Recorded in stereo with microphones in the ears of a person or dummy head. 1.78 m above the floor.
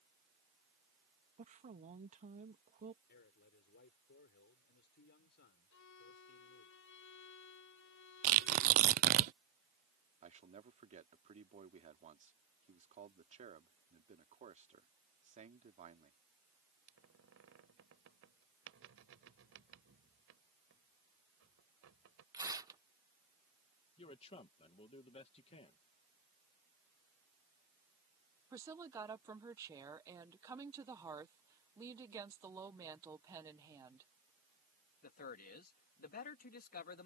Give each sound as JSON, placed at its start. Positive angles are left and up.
{"t": 1.4, "sound": "a woman speaking", "side_deg": -40}
{"t": 3.1, "sound": "a man speaking", "side_deg": 55}
{"t": 5.7, "sound": "a violin", "side_deg": 65}
{"t": 8.2, "sound": "tearing paper", "side_deg": -45}
{"t": 10.2, "sound": "a man speaking", "side_deg": -40}
{"t": 16.9, "sound": "a squeak", "side_deg": -70}
{"t": 22.3, "sound": "tearing paper", "side_deg": -25}
{"t": 24.0, "sound": "a man speaking", "side_deg": 35}
{"t": 28.5, "sound": "a woman speaking", "side_deg": -15}
{"t": 35.0, "sound": "a man speaking", "side_deg": 45}